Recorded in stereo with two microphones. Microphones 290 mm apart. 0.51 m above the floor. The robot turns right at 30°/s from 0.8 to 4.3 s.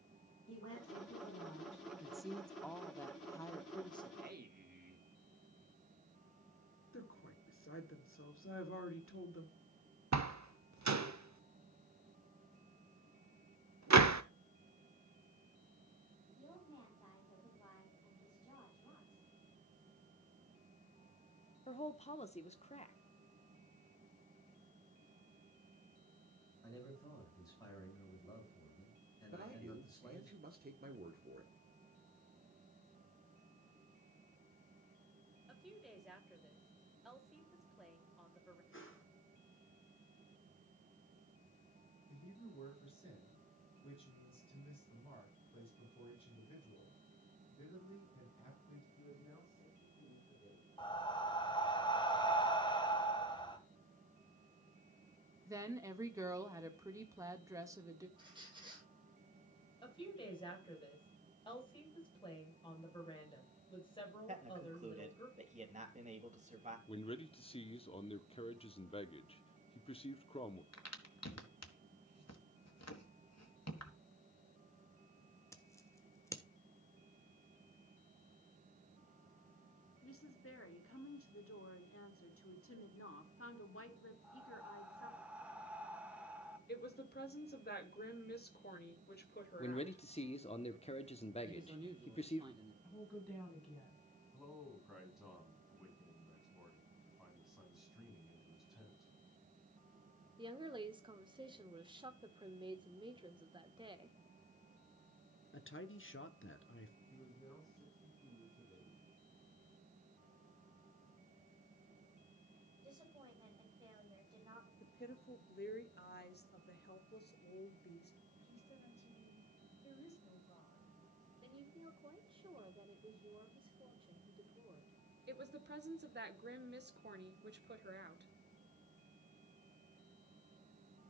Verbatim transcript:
He went into the lounge, and seeing all that higher critics said, "Hey!" "They're quite beside themselves. I have already told them." The old man died very wise, and his jaw dropped. Her whole policy was cracked. I never thought of inspiring her with love for me, and but I, I do, and you must take my word for it. A few days after this, Elsie was playing on the veranda. The Hebrew word for sin, which means to miss the mark placed before each individual, vividly and aptly. You have now sent food for them. Then every girl had a pretty plaid dress of a different. A few days after this, Elsie was playing on the veranda with several Patna other concluded little girls. That he had not been able to survive. When ready to seize on their carriages and baggage, he perceived Cromwell. Missus Barry, coming to the door in answer to a timid knock, found a white-lipped, eager-eyed fellow. It was the presence of that grim Miss Corny which put her When out. Ready to seize on their carriages and baggage, he perceived... I won't go down again. Hello, cried Tom, awakening the next morning to find the sun streaming into his tent. The younger lady's conversation would have shocked the prim maids and matrons of that day. A tidy shot that I... He was now sixty feet of age. Disappointment and failure did not... The pitiful, bleary eyes of the helpless old beast. He said unto me, there is no God. Then you feel quite sure that it was your misfortune he deplored. It was the presence of that grim Miss Corny which put her out.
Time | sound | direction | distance
0.5 | a woman speaking | 55° left (ahead or behind) | 4.5 m
1.9 | a woman speaking | 5° right (ahead or behind) | 0.6 m
4.2 | a man speaking | 30° right (ahead or behind) | 1.2 m
6.9 | a woman speaking | 45° left (ahead or behind) | 1.7 m
10.1 | a door slam | 70° right (ahead or behind) | 0.8 m
16.4 | a woman speaking | 15° left (ahead or behind) | 3.5 m
21.7 | a woman speaking | 20° left (ahead or behind) | 1.0 m
26.6 | a man speaking | 15° left (ahead or behind) | 5.5 m
29.3 | a man speaking | 30° right (ahead or behind) | 1.0 m
35.5 | a woman speaking | centre (ahead or behind) | 2 m
38.7 | a whoosh | 45° left (ahead or behind) | 2.5 m
42.1 | a man speaking | 20° left (ahead or behind) | 8 m
49.0 | a man speaking | 5° right (ahead or behind) | 6 m
50.8 | breathing | 15° left (ahead or behind) | 1.5 m
55.5 | a woman speaking | 10° right (ahead or behind) | 1.2 m
58.2 | a squeak | 15° right (ahead or behind) | 3.5 m
59.8 | a woman speaking | 15° left (ahead or behind) | 4 m
64.3 | a man speaking | 25° right (ahead or behind) | 2.5 m
66.9 | a man speaking | 20° left (ahead or behind) | 0.7 m
70.7 | a crack | 60° left (ahead or behind) | 1.6 m
75.5 | scissors | 10° left (ahead or behind) | 1.1 m
80.0 | a woman speaking | 50° left (ahead or behind) | 1.7 m
84.2 | breathing | 5° right (ahead or behind) | 1.0 m
86.7 | a woman speaking | 35° left (ahead or behind) | 1.9 m
89.6 | a man speaking | 20° left (ahead or behind) | 0.8 m
91.5 | a man speaking | 15° right (ahead or behind) | 1.0 m
92.8 | a woman speaking | 5° left (ahead or behind) | 6.5 m
94.3 | a man speaking | centre (ahead or behind) | 5 m
100.4 | a woman speaking | 15° right (ahead or behind) | 1.2 m
105.5 | a man speaking | 45° left (ahead or behind) | 0.8 m
107.1 | a man speaking | centre (ahead or behind) | 4.5 m
112.8 | a woman speaking | 15° right (ahead or behind) | 4 m
114.8 | a woman speaking | 35° left (ahead or behind) | 1.5 m
118.4 | a woman speaking | 20° left (ahead or behind) | 2.5 m
121.4 | a woman speaking | 15° right (ahead or behind) | 2.5 m
125.3 | a woman speaking | 35° right (ahead or behind) | 1.1 m